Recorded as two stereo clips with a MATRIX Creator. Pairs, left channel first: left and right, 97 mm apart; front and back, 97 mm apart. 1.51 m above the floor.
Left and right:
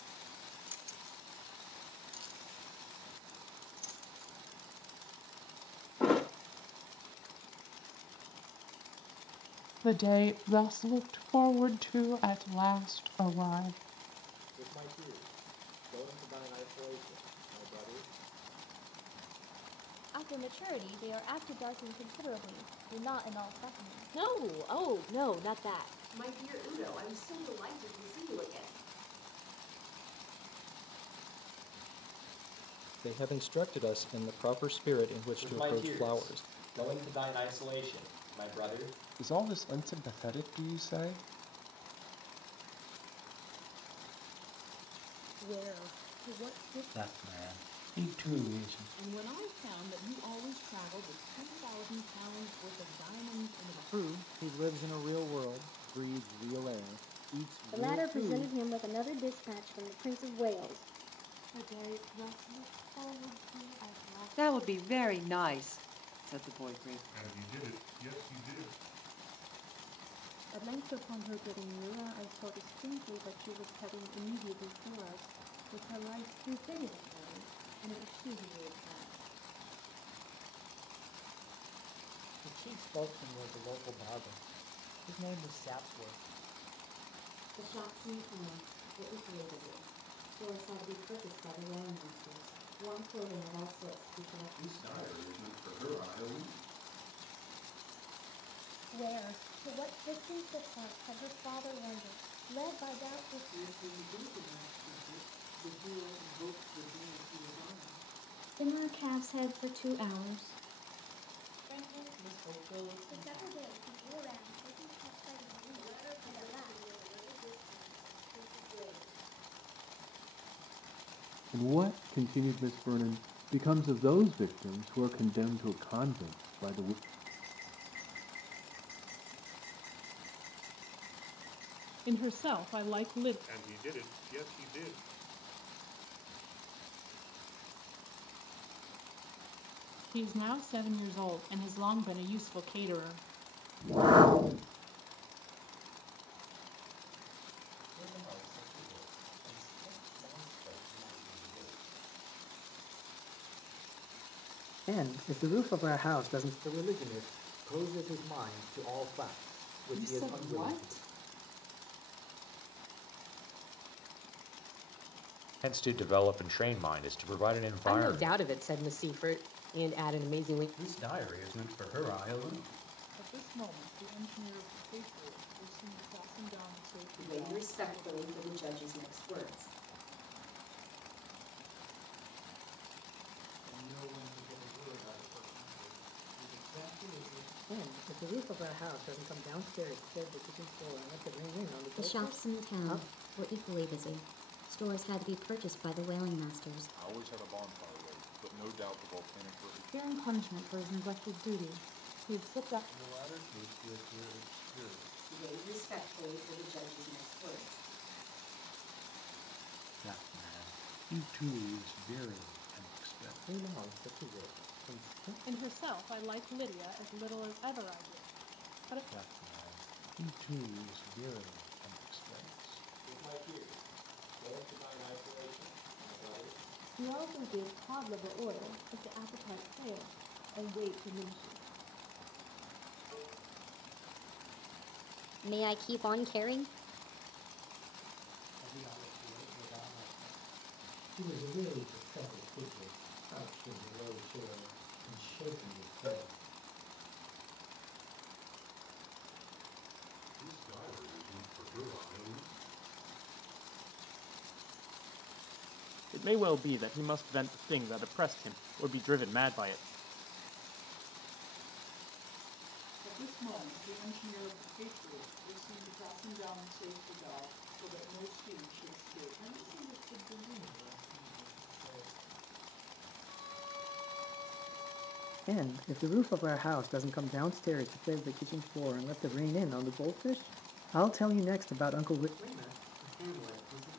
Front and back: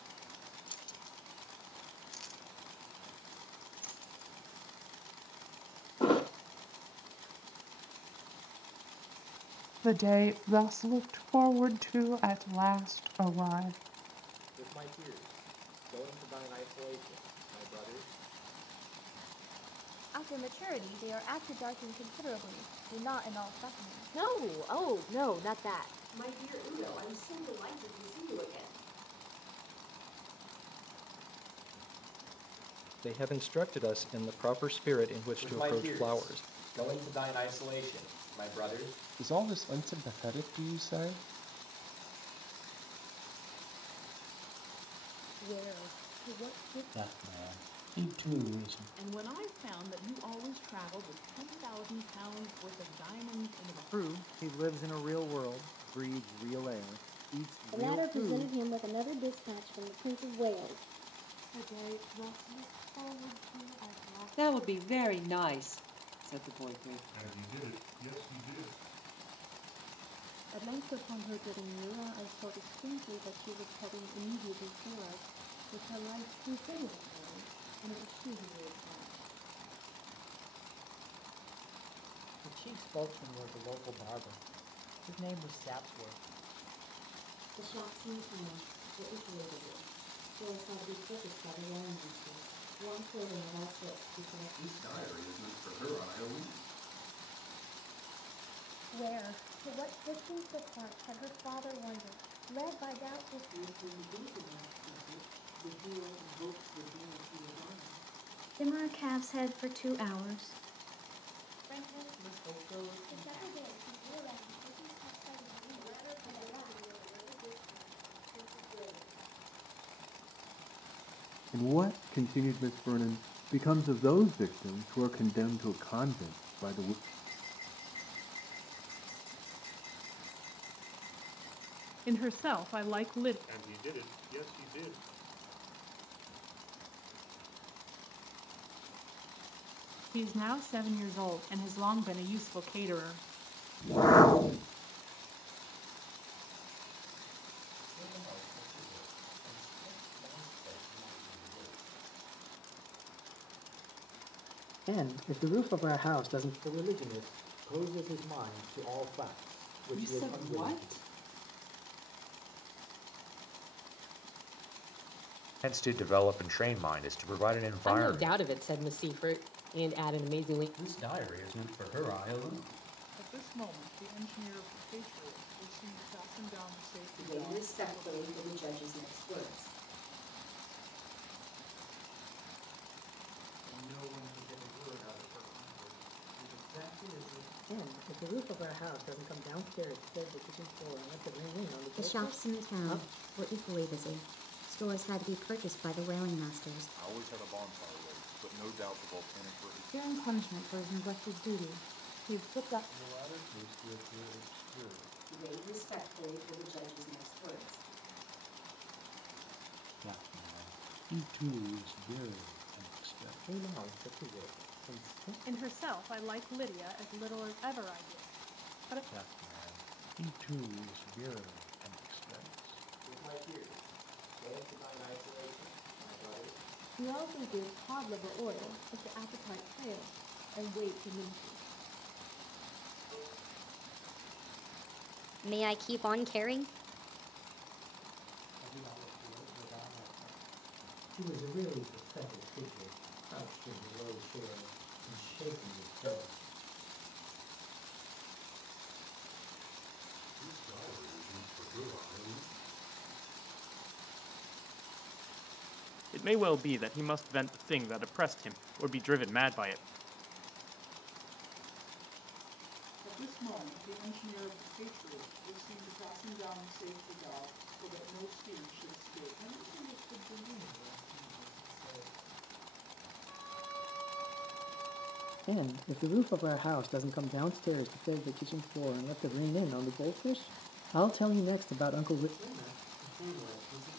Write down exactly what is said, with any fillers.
The day thus looked forward to at last arrived. With my tears, go into thine isolation, my brothers. After maturity, they are apt to darken considerably, though not in all specimens. No! Oh, no, not that. My dear Udo, I'm so delighted to see you again. They have instructed us in the proper spirit in which With to approach tears, flowers. Go into thine isolation, my brothers. Is all this unsympathetic, do you say? Well, to what did that man? He too isn't. And when I found that you always traveled with ten thousand pounds worth of diamonds in a True, he lives in a real world, breathes real air, eats the real latter food. Presented him with another dispatch from the Prince of Wales. The day thus looked forward to at last. That would be very nice, said the boy gravely. And you did it. Yes, you did. At length, upon her getting nearer, I saw distinctly that she was heading immediately for us, with her light through fitted her, and it was she who rode past. The chief spokesman was the local barber. His name was Sapsworth. The shop seemed clean. It was beautiful. Clothes had to be purchased by the young masters. Warm clothing of all sorts to be collected. This diary is meant for her eye alone. Where, to what distant footmarks had her father wandered, led by doubtful feet? In the Gilgamesh secret, the hero invoked the deity of iron. Simmer a calf's head for two hours. Friendship must fulfill the several days he flew around, taking up sight of the moon, and at last with another dispatch from Prince of Wales. And what, continued Miss Vernon, becomes of those victims who are condemned to a convent by the witch? In herself, I like Lydia. And he did it. Yes, he did. He is now seven years old and has long been a useful caterer. And if the roof of our house doesn't... The religionist closes his mind to all facts, which you he is unwilling what? to do. Hence to develop and train mind is to provide an environment. I've no doubt of it, said Miss Seifert, and added amazingly, this diary is meant for her eye alone. At this moment, the engineer of the Patriot was seen to fasten down the safety belt. Waiting respectfully for the judge's next words. And no one could get a word out of her either. It was exactly as if... And if the roof of our house doesn't come downstairs, clear the kitchen floor, and let the rain in on the... The shops in the town up. were equally busy. Stores had to be purchased by the whaling masters. I always had a bonfire ready, but no doubt the volcanic rage. Fearing punishment for his neglected duty, he had slipped out. In the latter case, he appeared obscure. He waited respectfully for the judge's next words. That man, he too is very unexpected. Renounce such a work, since... In herself, I like Lydia as little as ever I did. But that man, he too is very unexpected. With my tears. Go into thine isolation, my brothers. We also give cod liver oil if the appetite fails and weight diminishes. May I keep on caring? He was a really pathetic figure, crouched in the low chair and shaken with terror. This diary is meant for her eye alone. It may well be that he must vent the thing that oppressed him, or be driven mad by it. At this moment, the engineer of the Patriot was seen to fasten down the safety valve so that no steam should escape. I misunderstood the meaning of our engineer, he said. And if the roof of our house doesn't come downstairs to clear the kitchen floor and let the rain in on the goldfish, I'll tell you next about Uncle Rick. Wait a minute. Hamlet, is it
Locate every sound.
0.7 s keys jangling: 20° right, 0.9 m; by 4.3 s 110° right, 2.5 m
6.0 s a thud: 5° left, 1.9 m
9.8 s a woman speaking: 125° left, 0.7 m
14.6 s a man speaking: 95° right, 1.6 m
20.1 s a woman speaking: 60° left, 1.0 m
24.1 s a woman speaking: 60° left, 0.7 m
26.1 s a woman speaking: straight ahead, 7.5 m
33.0 s a man speaking: 75° left, 0.6 m
35.4 s a man speaking: 50° right, 4 m
39.2 s a man speaking: 135° left, 0.6 m
45.4 s a woman speaking: 35° right, 0.7 m
46.9 s a man speaking: 160° right, 1.6 m
49.0 s a woman speaking: 105° right, 2.0 m
53.9 s a man speaking: 65° right, 0.5 m
57.7 s a woman speaking: 170° right, 0.7 m
61.5 s a woman speaking: 40° left, 2 m
64.4 s a woman speaking: 10° left, 1.1 m
67.1 s a man speaking: 20° left, 6.5 m
70.5 s a woman speaking: 135° right, 1.0 m
76.5 s a woman speaking: 165° right, 2.5 m
82.4 s a man speaking: 40° left, 1.3 m
87.6 s a woman speaking: 155° right, 6.5 m
94.6 s a man speaking: 55° right, 7.5 m
98.9 s a woman speaking: 45° left, 1.4 m
103.5 s a woman speaking: 120° right, 4.5 m
108.6 s a woman speaking: 90° right, 2 m
111.7 s a woman speaking: 70° right, 4.5 m
113.1 s a woman speaking: straight ahead, 3 m
115.8 s a woman speaking: 35° right, 10 m
121.5 s a man speaking: 60° right, 0.7 m
127.0 s cutlery clinking: 15° right, 8 m
132.1 s a woman speaking: 105° right, 0.6 m
133.5 s a man speaking: 10° left, 1.9 m
140.1 s a woman speaking: 115° right, 1.0 m
143.8 s a whoosh: 50° right, 1.0 m
148.0 s a man speaking: 135° right, 10 m
154.9 s a man speaking: 30° left, 0.9 m
156.6 s a man speaking: 150° right, 1.5 m
159.9 s a woman speaking: 40° right, 3.5 m
165.6 s a man speaking: 55° left, 0.9 m
167.9 s a man speaking: 35° left, 1.0 m
170.8 s a man speaking: 25° left, 2 m
173.2 s a woman speaking: 85° right, 2 m
177.2 s a woman speaking: 5° right, 6 m
183.7 s a woman speaking: 85° right, 5 m
187.7 s a man speaking: 35° right, 1.8 m
192.0 s a woman speaking: 50° left, 1.5 m
197.0 s a man speaking: 120° right, 1.3 m
199.9 s a woman speaking: 45° right, 1.5 m
202.9 s a man speaking: 145° right, 2.5 m
205.3 s a woman speaking: 10° right, 7 m
210.0 s a man speaking: 165° left, 0.9 m
213.5 s a man speaking: 65° right, 1.5 m
215.5 s a woman speaking: 115° right, 0.9 m
219.1 s a man speaking: 70° left, 0.8 m
223.1 s a man speaking: 60° right, 5 m
227.0 s a woman speaking: 65° right, 1.5 m
233.1 s a cowbell: 145° right, 3 m
235.4 s a woman speaking: 85° left, 0.6 m
238.6 s a man speaking: 35° left, 4 m
241.1 s a man speaking: 55° right, 6.5 m
246.1 s a cowbell: 25° right, 2 m
250.4 s a man speaking: 120° right, 10 m
256.1 s a man speaking: 95° right, 0.6 m
263.0 s a woman speaking: 35° right, 10 m
269.4 s a woman speaking: 40° right, 5.5 m
273.3 s a violin: 75° right, 4 m
275.5 s a man speaking: 25° left, 0.6 m
282.4 s a man speaking: 130° right, 5 m